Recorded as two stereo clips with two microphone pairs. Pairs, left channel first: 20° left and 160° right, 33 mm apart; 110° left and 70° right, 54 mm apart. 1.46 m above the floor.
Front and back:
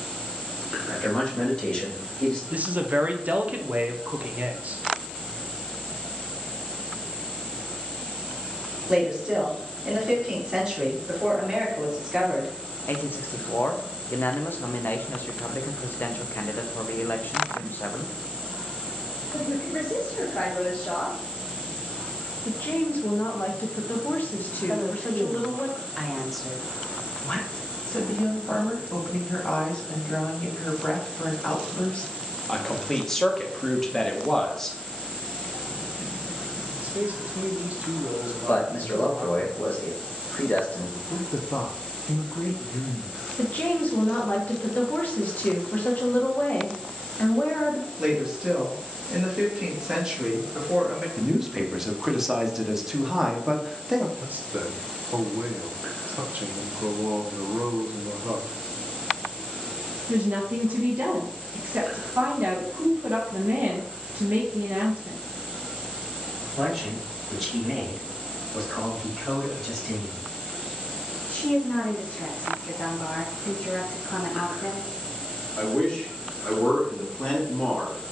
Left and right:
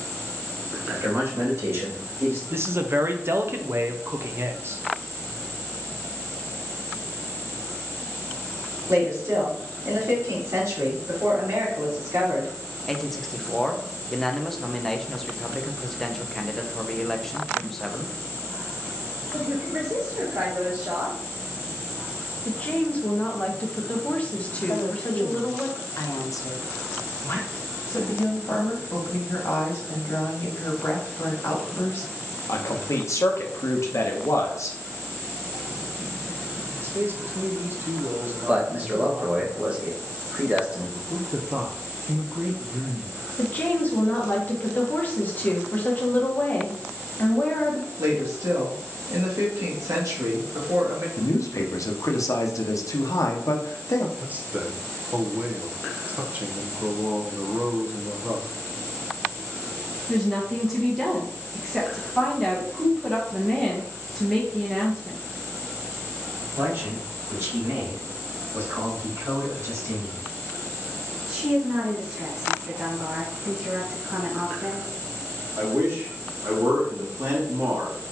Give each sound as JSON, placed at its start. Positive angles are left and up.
{"t": 0.9, "sound": "a man speaking", "azimuth_deg": -35, "distance_m": 2.5}
{"t": 2.5, "sound": "a man speaking", "azimuth_deg": -110, "distance_m": 0.6}
{"t": 8.9, "sound": "a woman speaking", "azimuth_deg": -85, "distance_m": 2.5}
{"t": 12.9, "sound": "a man speaking", "azimuth_deg": 25, "distance_m": 0.7}
{"t": 19.3, "sound": "a woman speaking", "azimuth_deg": -25, "distance_m": 1.0}
{"t": 22.4, "sound": "a woman speaking", "azimuth_deg": 45, "distance_m": 0.9}
{"t": 24.7, "sound": "a woman speaking", "azimuth_deg": 110, "distance_m": 0.8}
{"t": 27.2, "sound": "a woman speaking", "azimuth_deg": 65, "distance_m": 1.7}
{"t": 32.5, "sound": "a man speaking", "azimuth_deg": 95, "distance_m": 0.7}
{"t": 36.8, "sound": "a man speaking", "azimuth_deg": -115, "distance_m": 0.7}
{"t": 38.5, "sound": "a man speaking", "azimuth_deg": -5, "distance_m": 1.4}
{"t": 41.1, "sound": "a man speaking", "azimuth_deg": -10, "distance_m": 0.6}
{"t": 43.4, "sound": "a woman speaking", "azimuth_deg": 50, "distance_m": 1.1}
{"t": 48.0, "sound": "a woman speaking", "azimuth_deg": -85, "distance_m": 1.8}
{"t": 51.2, "sound": "a man speaking", "azimuth_deg": 120, "distance_m": 0.7}
{"t": 54.2, "sound": "a man speaking", "azimuth_deg": -130, "distance_m": 0.9}
{"t": 60.1, "sound": "a woman speaking", "azimuth_deg": -160, "distance_m": 0.9}
{"t": 66.5, "sound": "a man speaking", "azimuth_deg": -55, "distance_m": 2.5}
{"t": 71.3, "sound": "a woman speaking", "azimuth_deg": 0, "distance_m": 1.3}
{"t": 75.6, "sound": "a man speaking", "azimuth_deg": -35, "distance_m": 2.5}